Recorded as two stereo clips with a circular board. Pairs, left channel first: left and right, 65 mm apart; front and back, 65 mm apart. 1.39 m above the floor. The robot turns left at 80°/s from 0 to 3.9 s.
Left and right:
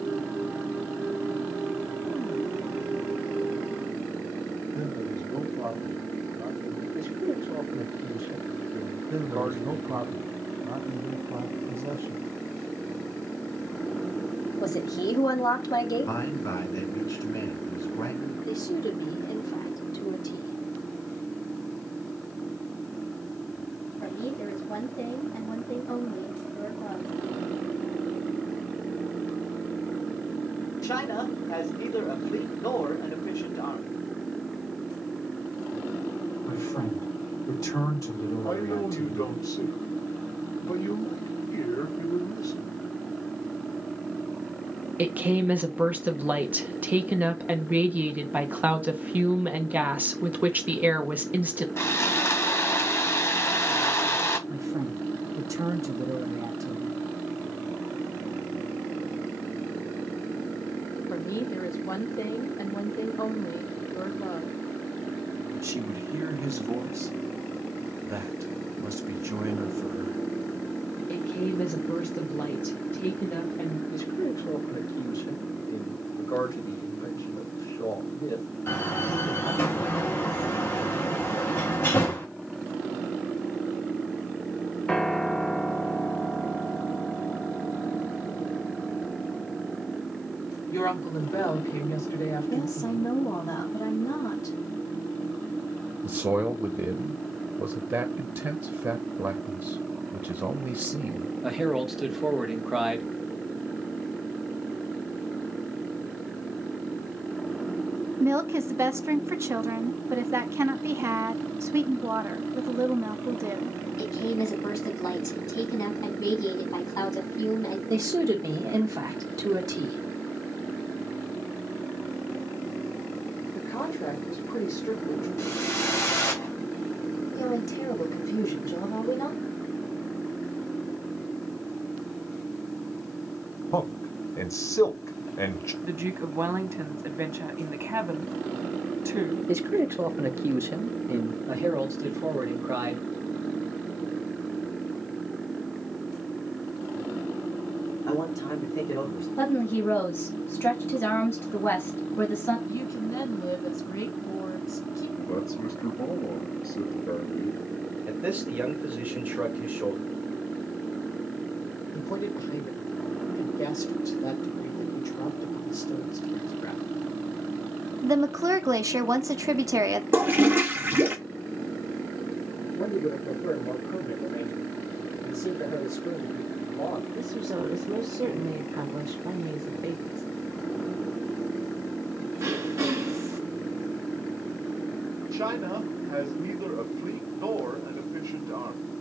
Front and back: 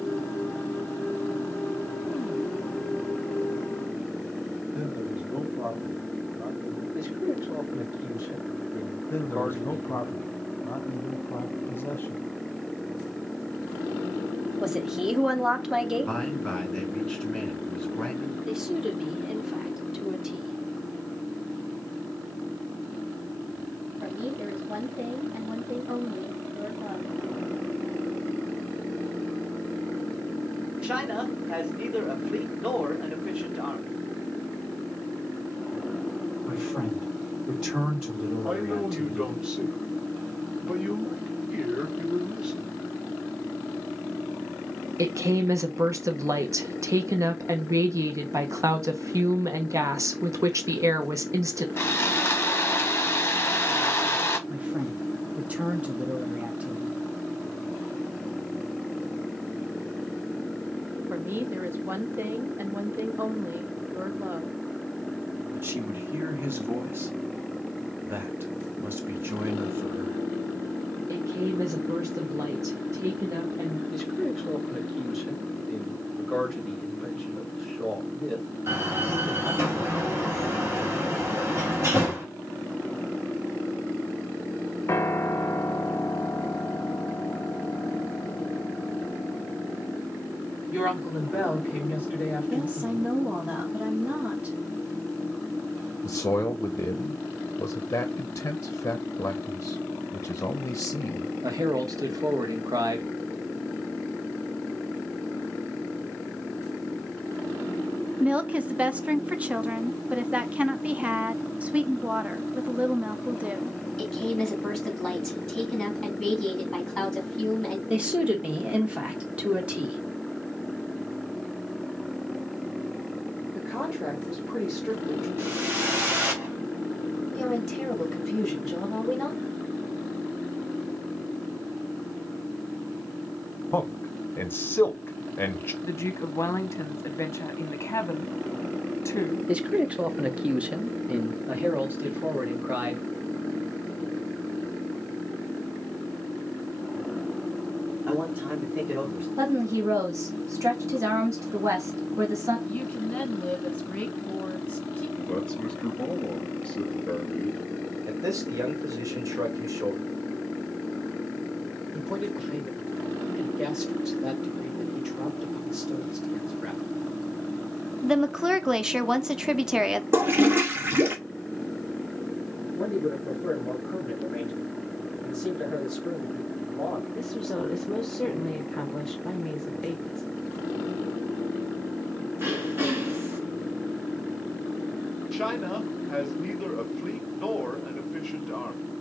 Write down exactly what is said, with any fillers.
Then there is no property, not even private possession. Was it he who unlocked my gate? By and by they reached a man who was granted. They suited me, in fact, to a T. For me, there is one thing, and one thing only, your love. China has neither a fleet nor an efficient army. My friend, return to Little I know you don't see, but you hear, you will listen. It came as a burst of light, taken up and radiated by clouds of fume and gas, with which the air was instantly. My friend, return to Little Reactivity. For me, there is one thing, and one thing only, your love. She would hear his voice. That must be joy enough for her. It came as a burst of light, taken up and... His critics often accuse him, in regard to the invention of Shaw myth. Your uncle and Belle came yesterday afternoon. Yes, I know all that, but I'm not. The soil within was of that intense fat blackness which is only seen. A herald stood forward and cried, "Milk is the best drink for children, but if that cannot be had, sweetened water with a little milk will do." It came as a burst of light, taken up and radiated by clouds of fume, and they suited me, in fact, to a T. The contract was pretty strictly... We are in terrible confusion, John, are we not? Punk and silk and... The Duke of Wellington's adventure in the cabin, too. His critics often accuse him, in A Herald Stood Forward and Cried, "I want time to think it over." Suddenly he rose, stretched his arms to the west, where the sun... "You can then live as great lords, keep..." "Well, that's Mister Beaumont," said the barmaid. At this, the young physician shrugged his shoulders. He pointed behind him at the moon and gasped to that degree that he trodden upon the stones near his brow. "The McClure Glacier, once a tributary of..." Wendy would have preferred a more permanent arrangement. It would seem to her the spring would be long. This result is most certainly accomplished by means of aphism. China has neither a fleet nor an efficient army.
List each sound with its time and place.
4.7 s a man speaking: 110° right, 1.1 m
6.9 s a man speaking: 120° right, 2.0 m
9.1 s a man speaking: 50° right, 0.9 m
14.6 s a woman speaking: 100° left, 0.9 m
16.0 s a man speaking: 85° left, 3 m
18.5 s a woman speaking: 100° left, 1.2 m
24.0 s a woman speaking: 125° left, 2.5 m
30.8 s a man speaking: 105° left, 1.9 m
36.5 s a man speaking: 105° left, 2 m
38.4 s a man speaking: 105° left, 1.4 m
45.0 s a woman speaking: 150° right, 0.8 m
51.8 s sawing: 50° left, 0.9 m
54.5 s a man speaking: 115° right, 0.7 m
61.1 s a woman speaking: 125° left, 0.8 m
65.5 s a man speaking: 125° right, 1.3 m
71.1 s a woman speaking: 145° left, 1.0 m
73.9 s a man speaking: 95° left, 2.5 m
78.7 s a door slam: 140° left, 1.9 m
84.9 s a piano: 20° left, 0.6 m
90.7 s a woman speaking: 115° left, 3 m
92.5 s a woman speaking: 115° left, 1.5 m
96.0 s a man speaking: 55° right, 0.7 m
101.4 s a man speaking: 175° right, 1.2 m
108.2 s a woman speaking: 115° right, 0.6 m
114.0 s a woman speaking: 85° left, 3 m
117.9 s a woman speaking: 110° right, 1.7 m
123.5 s a woman speaking: 100° left, 1.9 m
125.4 s a whoosh: 125° left, 2 m
127.3 s a woman speaking: 85° left, 1.8 m
133.7 s a man speaking: 55° left, 0.7 m
135.8 s a woman speaking: 45° right, 0.8 m
139.5 s a man speaking: 115° right, 0.6 m
141.5 s a man speaking: 120° right, 1.3 m
148.1 s a man speaking: 115° left, 2 m
149.4 s a woman speaking: 140° left, 1.8 m
152.7 s a woman speaking: 70° left, 1.5 m
155.2 s a man speaking: 80° left, 2.5 m
158.1 s a man speaking: 150° right, 1.5 m
161.9 s a man speaking: 100° left, 2 m
168.0 s a woman speaking: 100° right, 0.6 m
170.1 s a toilet flushing: 135° right, 0.8 m
172.8 s a man speaking: 85° left, 1.9 m
177.1 s a woman speaking: 80° right, 0.9 m
182.4 s throat clearing: 125° right, 1.3 m
185.3 s a man speaking: 90° right, 1.6 m